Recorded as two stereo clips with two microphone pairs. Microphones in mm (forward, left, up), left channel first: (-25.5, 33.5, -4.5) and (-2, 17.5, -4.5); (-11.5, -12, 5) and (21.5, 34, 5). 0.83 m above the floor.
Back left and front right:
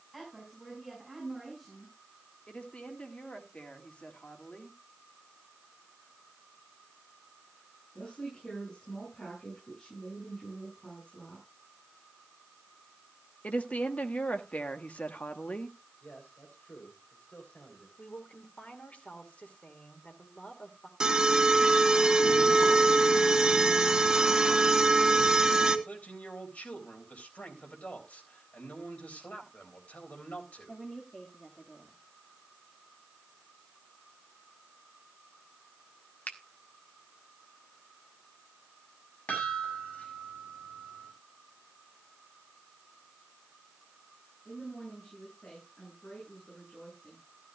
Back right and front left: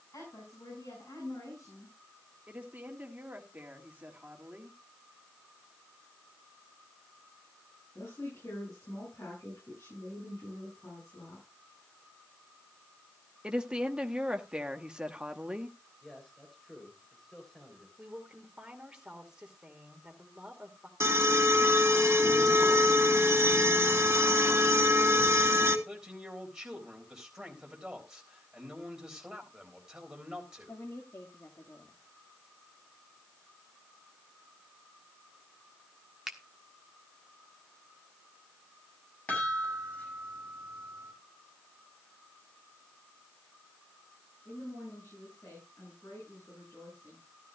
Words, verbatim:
efforts worthy of admiration. It is the end of your affair, he said haughtily. Leslie carried a small package which she laid in Julia Cloud's lap. It is the end of your affair, he said haughtily. Yes, that's true. It still sounded it. We will confine ourselves to saying that the love of... thirteen-year-old children with the strength of adults, and no one to slap them or tell them not to. There were new faces at the door. In the morning she was safe, and great was the rejoicing.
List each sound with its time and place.
0.1 s a woman speaking: 135° right, 6 m
2.5 s a woman speaking: 110° left, 2.5 m
8.0 s a woman speaking: 160° right, 9.5 m
13.4 s a woman speaking: 130° left, 1.2 m
16.0 s a man speaking: 150° left, 4 m
18.0 s a woman speaking: 130° left, 2.5 m
21.0 s an alarm: 25° left, 2.5 m
25.9 s a man speaking: 135° left, 3.5 m
30.7 s a woman speaking: 145° right, 1.9 m
36.3 s a finger snap: 140° left, 1.5 m
39.3 s a chime: 170° left, 7 m
44.5 s a woman speaking: 170° right, 8.5 m